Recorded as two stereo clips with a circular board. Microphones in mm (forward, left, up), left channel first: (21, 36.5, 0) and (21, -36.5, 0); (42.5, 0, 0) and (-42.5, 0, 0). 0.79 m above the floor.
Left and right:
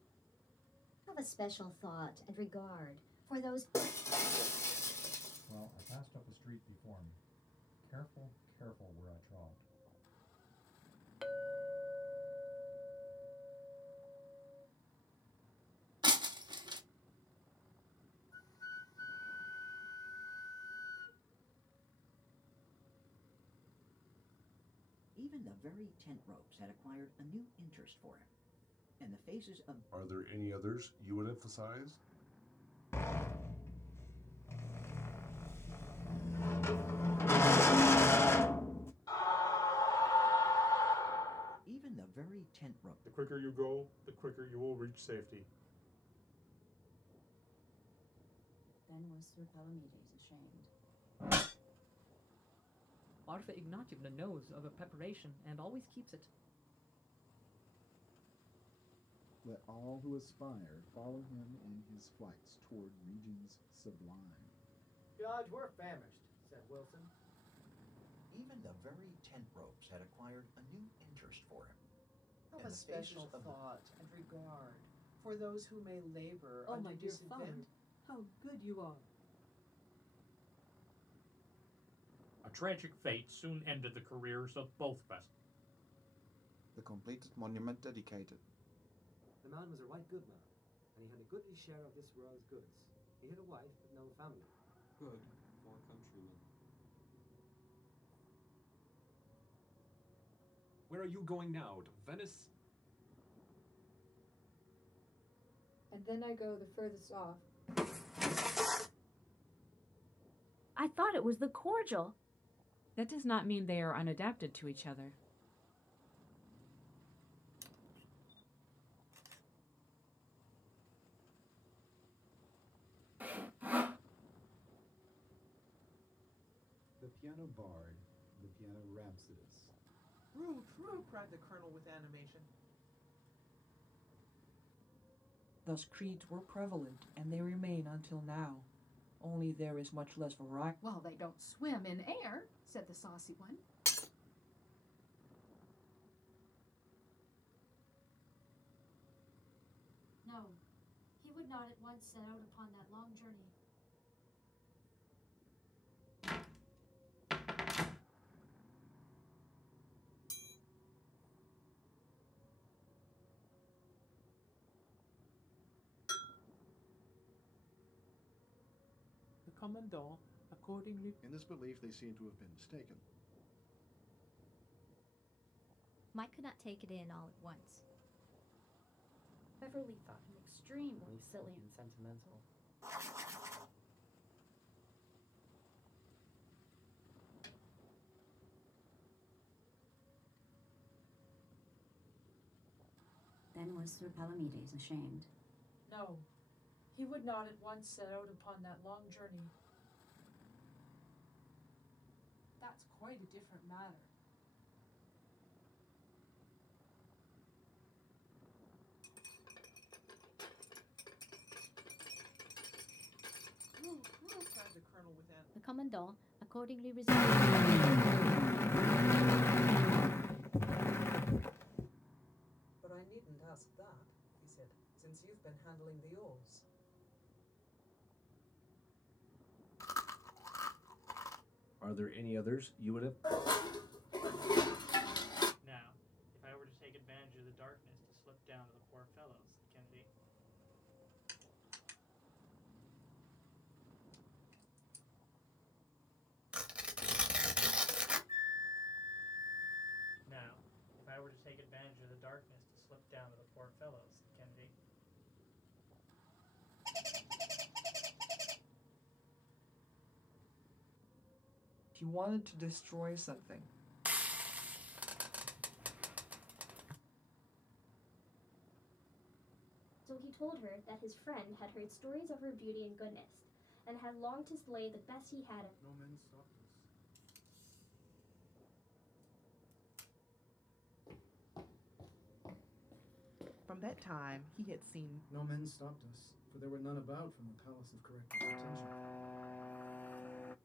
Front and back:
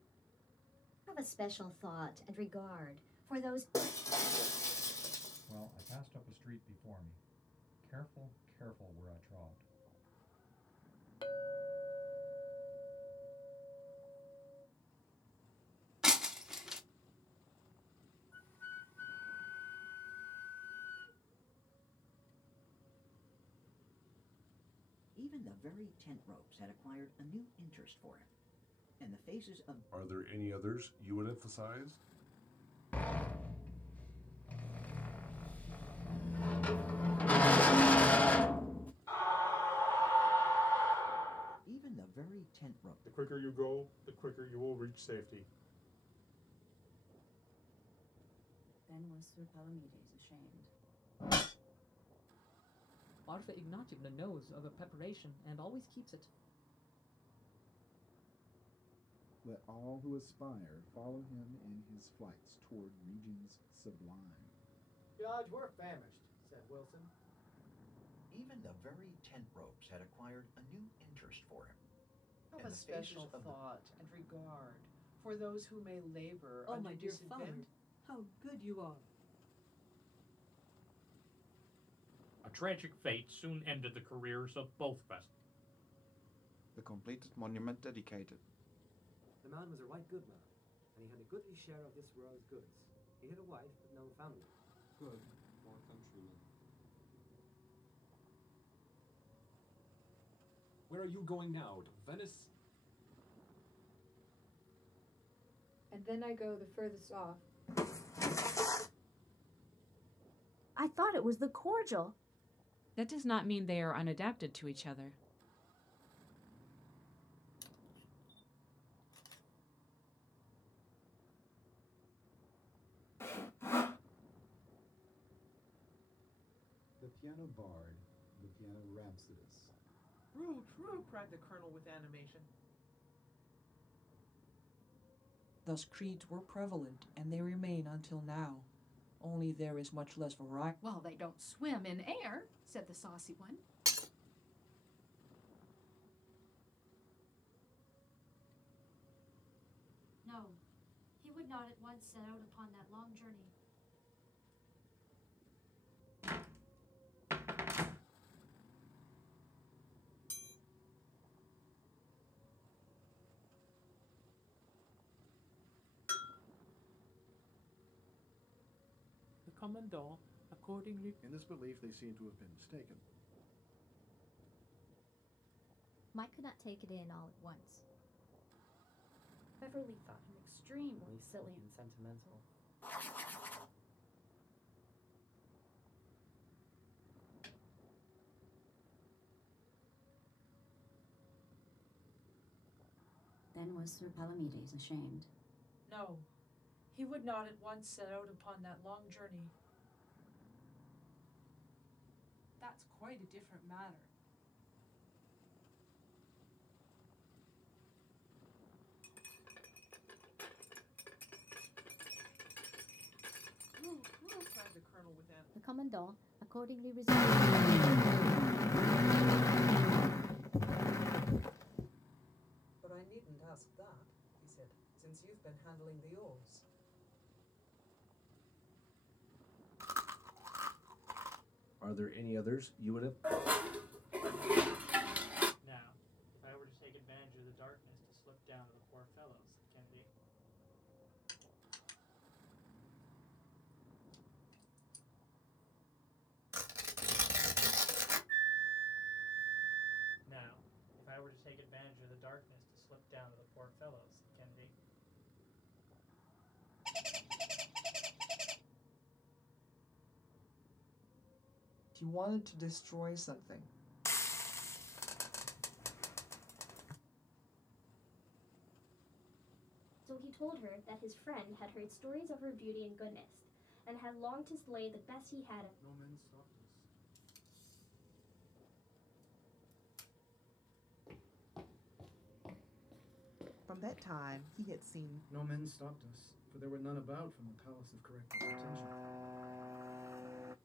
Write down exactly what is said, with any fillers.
Have a special thought and regard for those... Well, I passed up a street before me. Careful, careful where I trod. Even the very tent ropes had acquired a new interest for him. And the faces of... Are there any others you would emphasize? Even the very tent rope. The quicker you go, the quicker you will reach safety. Then was Sir Palamedes ashamed. Marfa Ignatyevna knows of a preparation and always keeps it. Let all who aspire follow him in his flights toward regions sublime. Judge, we're famished, said Wilson. Even the very tent ropes had acquired a new interest for him. Have a special thought and regard for those who may labor oh, under my dear father, how good you are. A tragic fate soon ended the careers of both vessels. The completed monument dedicated. The man was a right good man, and he had a goodly share of this world's goods. He had a wife, but no family. Good for a countryman. Where are you going now? To Venice? And then I go the furthest off. I thought it was the cordial. That does not mean they are unadapted to each other. The piano bard, the piano rhapsodist. True, true, cried the colonel with animation. Thus creeds were prevalent, and they remain until now. Only there is much less variety. Well, they don't swim in air, said the saucy one. No, he would not at once set out upon that long journey. The commandant accordingly... In this belief, they seem to have been mistaken. Mike could not take it in all at once. Beverly thought him extremely silly and sentimental. Then was Sir Palamedes ashamed. No. He would not at once set out upon that long journey. That's quite a different matter. Ooh, ooh, cried the colonel with animal. The commandant accordingly resolved. But I needn't ask that, he said, since you've been handling the oars. Are there any others you would have? Now, if I were to take advantage of the darkness to slip down to the poor fellows, can we? Now, if I were to take advantage of the darkness to slip down to the poor fellows, can we? He wanted to destroy something. So he told her that his friend had heard stories of her beauty and goodness, and had longed to slay the best he had. No men's softness. From that time, he had seen... No men stopped us, for there were none about from the palace of corrective detention.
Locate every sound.
1.1 s a woman speaking: 70° left, 2 m; by 3.6 s 110° left, 2 m
3.7 s breaking glass: 45° left, 1.4 m
5.5 s a man speaking: 100° left, 3 m
11.2 s a clink: 5° right, 0.9 m
16.0 s breaking glass: 95° right, 0.9 m
18.3 s a flute: 65° left, 0.7 m
25.2 s a man speaking: 50° right, 1.2 m
29.9 s a man speaking: 120° right, 1.3 m
32.9 s a sliding door: 60° left, 0.7 m
39.1 s a scream: 60° left, 3.5 m
41.7 s a man speaking: 10° right, 0.6 m
43.0 s a man speaking: 45° right, 1.7 m
48.9 s a woman speaking: 65° left, 3 m
51.2 s a whoosh: 35° right, 2.5 m
53.3 s a man speaking: 25° right, 0.7 m
59.4 s a man speaking: 60° left, 0.8 m
65.2 s a man speaking: 35° left, 2.5 m
68.3 s a man speaking: 75° right, 2 m
72.5 s a woman speaking: 105° right, 1.8 m
76.7 s a man speaking: 80° left, 2 m
82.4 s a man speaking: 115° right, 1.1 m
86.8 s a man speaking: 75° right, 0.9 m
89.4 s a man speaking: 120° right, 1.7 m
95.0 s a man speaking: 40° left, 3 m
100.9 s a man speaking: 10° right, 1.4 m
105.9 s a woman speaking: 80° left, 2.5 m
107.7 s crushing: 5° right, 0.7 m
110.8 s a woman speaking: 150° right, 0.5 m
113.0 s a woman speaking: 85° left, 0.5 m
117.6 s a camera shutter: 40° right, 0.7 m
123.2 s sawing: 40° right, 0.7 m
127.0 s a man speaking: 30° right, 2.0 m
130.3 s a woman speaking: 70° right, 1.6 m
135.7 s a woman speaking: 90° right, 1.0 m
140.8 s a woman speaking: 95° left, 1.1 m
143.8 s breaking glass: 135° left, 0.7 m
150.2 s a woman speaking: 95° left, 3 m
156.2 s a cupboard door: 170° right, 0.7 m
160.3 s a chime: 65° left, 2 m
166.1 s a bell: 65° left, 3 m
169.5 s a woman speaking: 120° left, 0.9 m
171.2 s a man speaking: 155° left, 0.8 m
176.1 s a woman speaking: 5° right, 0.6 m
179.6 s a woman speaking: 135° right, 1.2 m
182.8 s writing: 60° right, 0.9 m
187.4 s a snare drum: 70° left, 3 m
193.5 s a woman speaking: 40° right, 2 m
195.9 s a woman speaking: 95° left, 2.5 m
202.6 s a woman speaking: 95° left, 3 m
209.0 s cutlery clinking: 70° left, 1.0 m
213.8 s a woman speaking: 65° right, 2 m
215.6 s a woman speaking: 170° left, 0.6 m
217.1 s a drill: 40° left, 0.8 m
222.8 s a woman speaking: 55° left, 3.5 m
229.8 s chewing: 125° left, 0.6 m
231.8 s a man speaking: 40° left, 1.0 m
233.2 s dishes clattering: 110° left, 0.8 m
235.6 s a man speaking: 20° right, 2.0 m
241.3 s crushing: 40° right, 2 m
246.5 s tearing paper: 150° right, 1.2 m
248.3 s a flute: 60° right, 2.5 m
250.3 s a man speaking: 40° left, 2.5 m
256.9 s a bird: 100° right, 1.0 m
261.9 s a woman speaking: 30° right, 1.3 m
264.1 s frying: 35° right, 0.6 m
270.1 s a woman speaking: 55° left, 2.5 m
275.8 s a man speaking: 45° left, 2.5 m
277.1 s tape being pulled: 40° right, 1.9 m
281.1 s footsteps: 80° left, 2.5 m; by 284.4 s 105° right, 1.3 m
283.7 s a woman speaking: 150° right, 0.5 m
285.3 s a man speaking: 105° left, 2.5 m
288.3 s a microwave: 145° left, 0.6 m